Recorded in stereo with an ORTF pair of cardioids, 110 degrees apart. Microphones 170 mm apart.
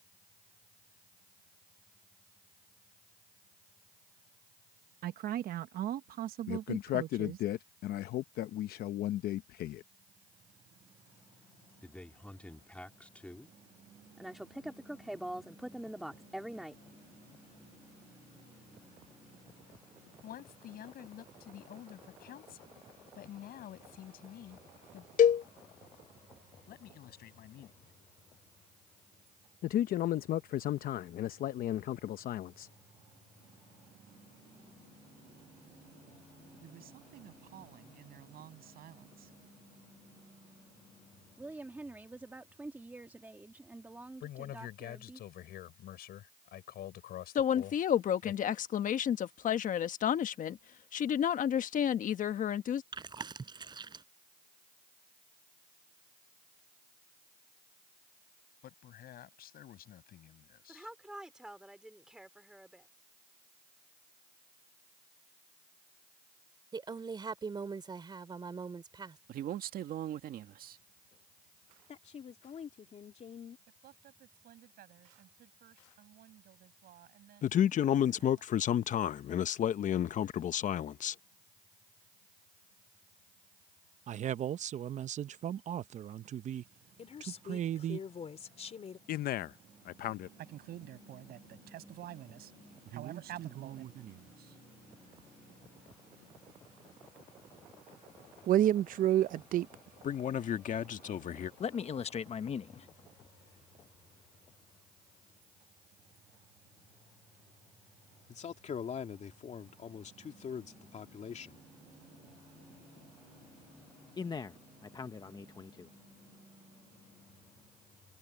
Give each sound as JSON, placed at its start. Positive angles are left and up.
{"t": 5.0, "sound": "a woman speaking", "azimuth_deg": -65}
{"t": 6.5, "sound": "a man speaking", "azimuth_deg": 70}
{"t": 11.8, "sound": "a man speaking", "azimuth_deg": 10}
{"t": 14.2, "sound": "a woman speaking", "azimuth_deg": 0}
{"t": 20.2, "sound": "a woman speaking", "azimuth_deg": 65}
{"t": 25.2, "sound": "a cowbell", "azimuth_deg": 55}
{"t": 26.7, "sound": "a man speaking", "azimuth_deg": 70}
{"t": 29.6, "sound": "a man speaking", "azimuth_deg": 60}
{"t": 36.6, "sound": "a woman speaking", "azimuth_deg": -65}
{"t": 41.4, "sound": "a woman speaking", "azimuth_deg": -10}
{"t": 44.2, "sound": "a man speaking", "azimuth_deg": 70}
{"t": 47.4, "sound": "a woman speaking", "azimuth_deg": 55}
{"t": 52.9, "sound": "chewing", "azimuth_deg": -25}
{"t": 58.6, "sound": "a man speaking", "azimuth_deg": 65}
{"t": 60.7, "sound": "a woman speaking", "azimuth_deg": -5}
{"t": 66.7, "sound": "a woman speaking", "azimuth_deg": -25}
{"t": 69.3, "sound": "a man speaking", "azimuth_deg": -60}
{"t": 71.9, "sound": "a woman speaking", "azimuth_deg": 45}
{"t": 73.7, "sound": "a woman speaking", "azimuth_deg": -65}
{"t": 77.4, "sound": "a man speaking", "azimuth_deg": 50}
{"t": 84.1, "sound": "a man speaking", "azimuth_deg": -45}
{"t": 87.0, "sound": "a woman speaking", "azimuth_deg": 40}
{"t": 89.1, "sound": "a man speaking", "azimuth_deg": 65}
{"t": 90.4, "sound": "a man speaking", "azimuth_deg": -70}
{"t": 92.8, "sound": "a man speaking", "azimuth_deg": -70}
{"t": 98.5, "sound": "a woman speaking", "azimuth_deg": -60}
{"t": 100.0, "sound": "a man speaking", "azimuth_deg": 50}
{"t": 101.6, "sound": "a man speaking", "azimuth_deg": 40}
{"t": 108.3, "sound": "a man speaking", "azimuth_deg": 45}
{"t": 114.2, "sound": "a man speaking", "azimuth_deg": 25}